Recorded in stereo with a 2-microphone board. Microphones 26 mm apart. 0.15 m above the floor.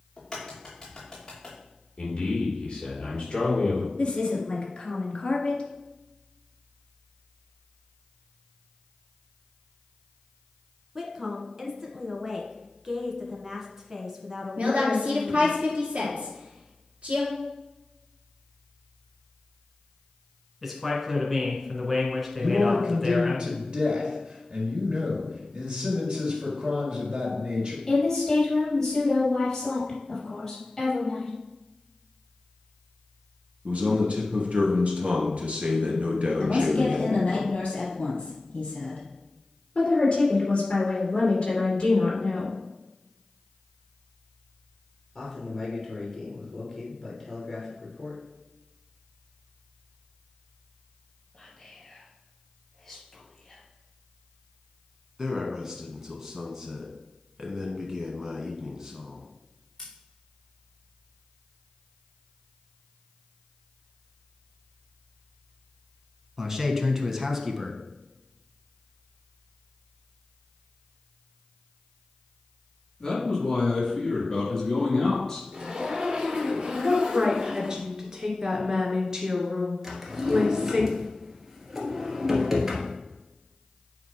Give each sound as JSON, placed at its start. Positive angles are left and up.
{"t": 0.2, "sound": "a crack", "side_deg": 25, "distance_m": 3.0}
{"t": 2.0, "sound": "a man speaking", "side_deg": 35, "distance_m": 4.0}
{"t": 4.0, "sound": "a woman speaking", "side_deg": 35, "distance_m": 2.0}
{"t": 10.9, "sound": "a woman speaking", "side_deg": -20, "distance_m": 1.5}
{"t": 14.6, "sound": "a woman speaking", "side_deg": -50, "distance_m": 2.5}
{"t": 20.6, "sound": "a man speaking", "side_deg": 0, "distance_m": 1.7}
{"t": 22.4, "sound": "a man speaking", "side_deg": -45, "distance_m": 3.0}
{"t": 27.9, "sound": "a woman speaking", "side_deg": 15, "distance_m": 3.5}
{"t": 33.6, "sound": "a man speaking", "side_deg": -60, "distance_m": 2.0}
{"t": 36.4, "sound": "a woman speaking", "side_deg": 55, "distance_m": 3.5}
{"t": 39.8, "sound": "a woman speaking", "side_deg": 40, "distance_m": 3.5}
{"t": 45.1, "sound": "a man speaking", "side_deg": 10, "distance_m": 3.0}
{"t": 51.3, "sound": "whispering", "side_deg": 5, "distance_m": 3.0}
{"t": 55.2, "sound": "a man speaking", "side_deg": -20, "distance_m": 1.3}
{"t": 59.8, "sound": "scissors", "side_deg": 20, "distance_m": 3.0}
{"t": 66.4, "sound": "a man speaking", "side_deg": -15, "distance_m": 1.0}
{"t": 73.0, "sound": "a man speaking", "side_deg": 20, "distance_m": 3.0}
{"t": 75.5, "sound": "a zipper", "side_deg": -40, "distance_m": 2.5}
{"t": 76.8, "sound": "a woman speaking", "side_deg": -30, "distance_m": 1.9}
{"t": 79.8, "sound": "a drawer", "side_deg": -20, "distance_m": 1.6}